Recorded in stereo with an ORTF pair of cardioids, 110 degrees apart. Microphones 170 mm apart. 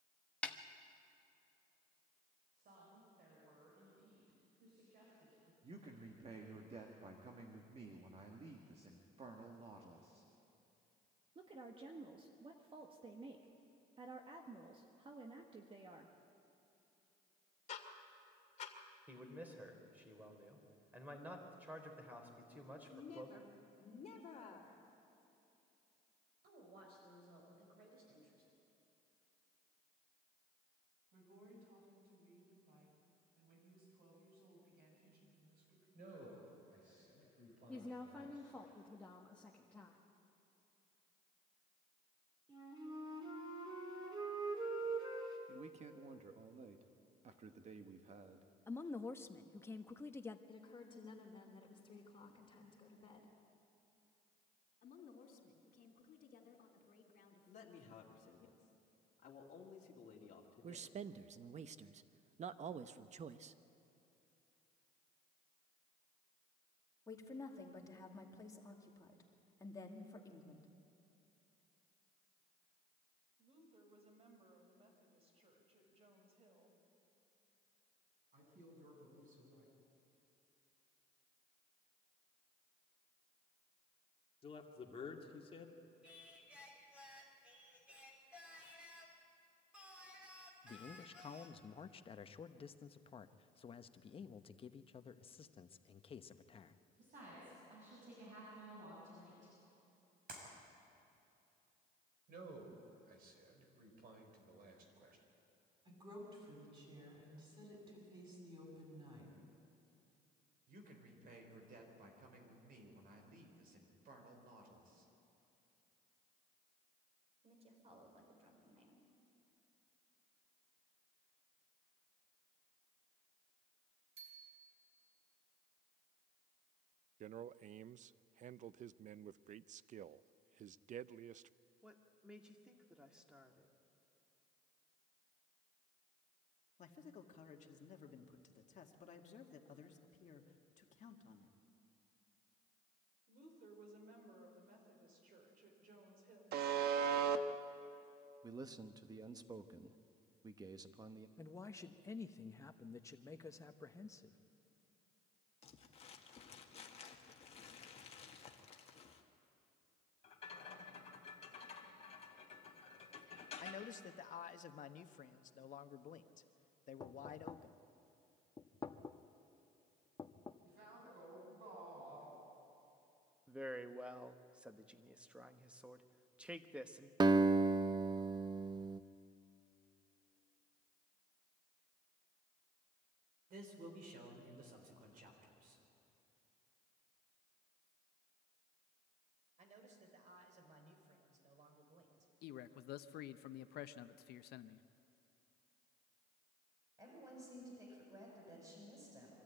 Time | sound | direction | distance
0.4 | a snare drum | 10° left | 1.2 m
2.5 | a woman speaking | 60° right | 6 m
5.6 | a man speaking | 35° right | 1.9 m
11.3 | a woman speaking | 30° right | 1.6 m
17.7 | ticking | 45° left | 2.5 m
19.1 | a man speaking | 10° right | 4 m
22.9 | a woman speaking | 45° left | 3.5 m
26.4 | a woman speaking | 65° right | 4.5 m
31.1 | a woman speaking | 65° right | 8 m
36.0 | a man speaking | 55° right | 6 m
37.7 | a woman speaking | 10° left | 1.7 m
42.5 | a flute | 25° right | 4 m
45.5 | a man speaking | 45° right | 1.7 m
48.7 | a woman speaking | 15° left | 1.2 m
50.5 | a woman speaking | 30° left | 3.5 m
54.8 | a woman speaking | 60° left | 3.5 m
57.5 | a man speaking | 45° left | 2.5 m
60.6 | a man speaking | 45° right | 0.9 m
67.1 | a woman speaking | 20° left | 2.5 m
73.4 | a woman speaking | 35° right | 5 m
78.3 | a man speaking | 55° right | 7.5 m
84.4 | a man speaking | 35° left | 2.5 m
86.0 | singing | 5° right | 3.5 m
90.6 | a man speaking | 35° left | 1.0 m
97.0 | a woman speaking | 50° right | 7 m
100.3 | a clap | 60° right | 5.5 m
102.3 | a man speaking | 60° right | 4.5 m
105.8 | a woman speaking | 30° right | 7.5 m
110.7 | a man speaking | 60° right | 4.5 m
117.4 | a woman speaking | 40° right | 5 m
124.2 | a bicycle bell | 40° right | 6.5 m
127.2 | a man speaking | 50° right | 0.5 m
131.8 | a woman speaking | 5° right | 2 m
136.8 | a man speaking | 45° left | 2 m
143.3 | a woman speaking | 60° right | 5 m
146.5 | a buzzer | 70° right | 1.1 m
148.4 | a man speaking | 25° right | 1.1 m
151.4 | a man speaking | 20° left | 1.1 m
155.6 | crumpling | 40° left | 1.8 m
160.2 | a rattle | 40° left | 3 m
163.6 | a man speaking | 50° left | 1.1 m
167.0 | knocking | 25° left | 0.9 m
170.6 | a man speaking | 65° right | 9 m
173.5 | a man speaking | 5° right | 1.2 m
177.2 | a guitar | 25° right | 0.7 m
183.5 | a man speaking | 55° right | 4 m
189.6 | a man speaking | 45° right | 4 m
192.4 | a man speaking | 70° left | 0.7 m
197.0 | a woman speaking | 25° right | 7 m